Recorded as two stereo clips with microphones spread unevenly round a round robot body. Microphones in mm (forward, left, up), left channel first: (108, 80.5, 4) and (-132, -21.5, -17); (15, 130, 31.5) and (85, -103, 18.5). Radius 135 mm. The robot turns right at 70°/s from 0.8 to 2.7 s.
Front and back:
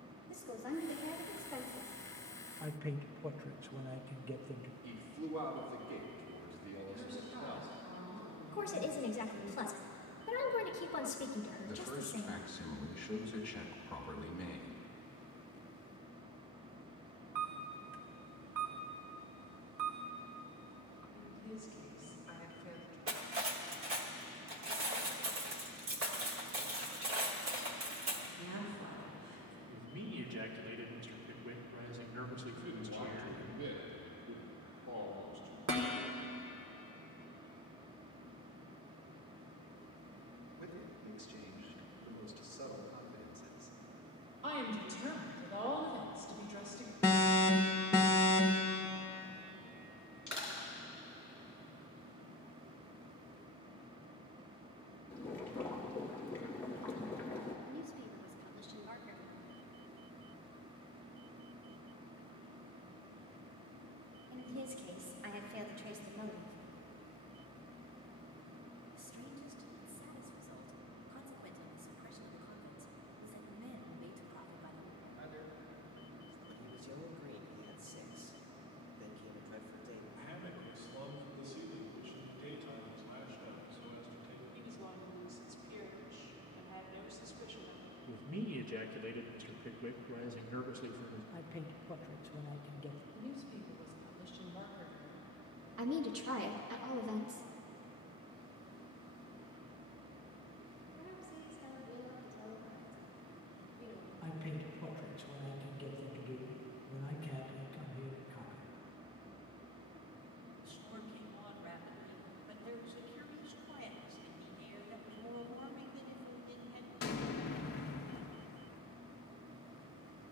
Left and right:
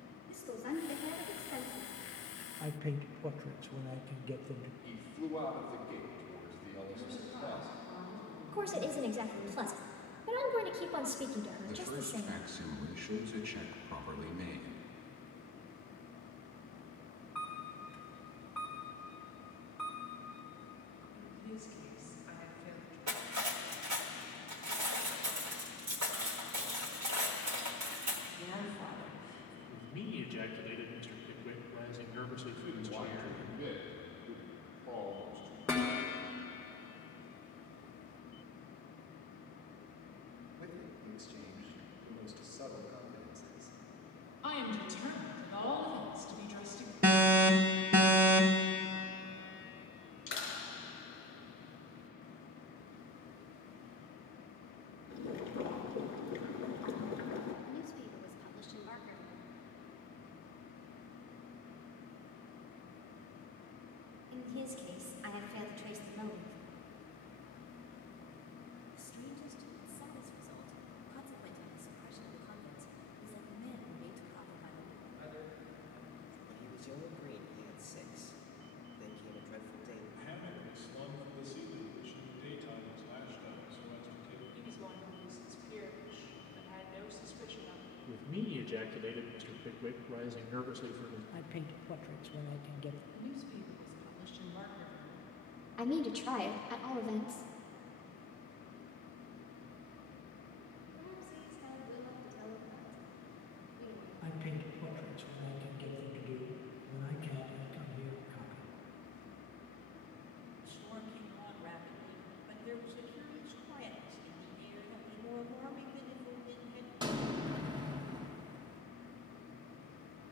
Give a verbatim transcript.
This goes on declared expenses. I paint portraits when I can get them to... He flew out of the gate towards the Ellis Plaza. Of course, it isn't exactly pleasant, but I'm going to keep on speaking to her the just the same. The first facsimile shows a check properly made. In his case, I failed to... Grandfather. With me, ejaculated Mister Pickwick, rising nervously from his chair. Exchange the most subtle confidences. I am determined at all events to be dressed again. A newspaper was published in Barker. In his case, I have failed to trace the motive. Strangest and saddest result, consequent on the suppression of the convents, is that the men were made to profit by the war. He was young and green, he had six. Then came a dreadful day. A hammock was slung from the ceiling, which in the daytime was lashed up so as to take... He was going to lose his peerage, and had no suspicion of it. With me, ejaculated Mister Pickwick, rising nervously from his... I paint portraits when I can get them. The newspaper was published in Barker. I mean to try it, at all events. I paint portraits when I can get them to do. When I can't, I come here to copy. The storm came on rapidly, but there was a curious quietness in the air that was more alarming than if the wind had...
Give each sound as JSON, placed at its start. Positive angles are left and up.
{"t": 0.3, "sound": "a woman speaking", "azimuth_deg": 50, "distance_m": 3.5}
{"t": 2.6, "sound": "a man speaking", "azimuth_deg": -120, "distance_m": 0.5}
{"t": 4.8, "sound": "a man speaking", "azimuth_deg": -175, "distance_m": 2.5}
{"t": 6.9, "sound": "a woman speaking", "azimuth_deg": 170, "distance_m": 3.5}
{"t": 8.5, "sound": "a woman speaking", "azimuth_deg": -30, "distance_m": 1.0}
{"t": 11.7, "sound": "a man speaking", "azimuth_deg": -65, "distance_m": 1.1}
{"t": 17.4, "sound": "a camera shutter", "azimuth_deg": -165, "distance_m": 0.9}
{"t": 21.1, "sound": "a woman speaking", "azimuth_deg": 150, "distance_m": 4.5}
{"t": 23.1, "sound": "cutlery clinking", "azimuth_deg": -110, "distance_m": 1.1}
{"t": 28.4, "sound": "a woman speaking", "azimuth_deg": -175, "distance_m": 4.5}
{"t": 29.7, "sound": "a man speaking", "azimuth_deg": 155, "distance_m": 1.7}
{"t": 32.6, "sound": "a man speaking", "azimuth_deg": -125, "distance_m": 3.0}
{"t": 35.7, "sound": "dishes clattering", "azimuth_deg": -165, "distance_m": 1.8}
{"t": 40.6, "sound": "a man speaking", "azimuth_deg": -130, "distance_m": 2.0}
{"t": 44.4, "sound": "a woman speaking", "azimuth_deg": 135, "distance_m": 3.0}
{"t": 47.0, "sound": "an alarm", "azimuth_deg": -60, "distance_m": 1.0}
{"t": 50.3, "sound": "crushing", "azimuth_deg": 130, "distance_m": 4.5}
{"t": 55.1, "sound": "boiling", "azimuth_deg": 105, "distance_m": 1.7}
{"t": 57.6, "sound": "a woman speaking", "azimuth_deg": 150, "distance_m": 1.3}
{"t": 64.3, "sound": "a woman speaking", "azimuth_deg": -105, "distance_m": 1.0}
{"t": 68.9, "sound": "a woman speaking", "azimuth_deg": 165, "distance_m": 1.6}
{"t": 75.0, "sound": "a man speaking", "azimuth_deg": -135, "distance_m": 3.5}
{"t": 76.5, "sound": "a man speaking", "azimuth_deg": 165, "distance_m": 1.3}
{"t": 80.2, "sound": "a man speaking", "azimuth_deg": 165, "distance_m": 3.0}
{"t": 84.5, "sound": "a woman speaking", "azimuth_deg": -170, "distance_m": 2.5}
{"t": 88.1, "sound": "a man speaking", "azimuth_deg": -135, "distance_m": 0.9}
{"t": 91.3, "sound": "a man speaking", "azimuth_deg": 100, "distance_m": 0.6}
{"t": 93.1, "sound": "a woman speaking", "azimuth_deg": 140, "distance_m": 3.0}
{"t": 95.8, "sound": "a woman speaking", "azimuth_deg": -160, "distance_m": 1.3}
{"t": 101.0, "sound": "a woman speaking", "azimuth_deg": 145, "distance_m": 2.5}
{"t": 104.2, "sound": "a man speaking", "azimuth_deg": 130, "distance_m": 4.5}
{"t": 110.6, "sound": "a man speaking", "azimuth_deg": -155, "distance_m": 2.0}
{"t": 117.0, "sound": "an explosion", "azimuth_deg": -15, "distance_m": 0.5}